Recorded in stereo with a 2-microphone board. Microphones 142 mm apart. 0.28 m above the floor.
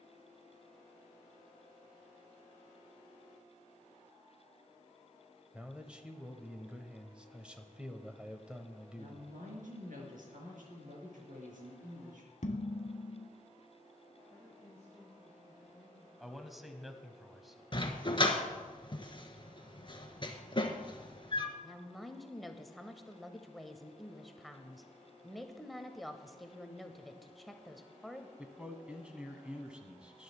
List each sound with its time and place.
5.5 s a man speaking: 10° right (ahead or behind), 1.1 m
8.9 s a woman speaking: 75° right (ahead or behind), 4.5 m
12.4 s dishes clattering: 65° left (ahead or behind), 1.5 m
14.3 s a woman speaking: 25° right (ahead or behind), 6.5 m
16.2 s a man speaking: centre (ahead or behind), 1.4 m
17.7 s a dog barking: 40° left (ahead or behind), 1.3 m
21.6 s a woman speaking: centre (ahead or behind), 0.9 m
28.4 s a man speaking: 5° right (ahead or behind), 1.9 m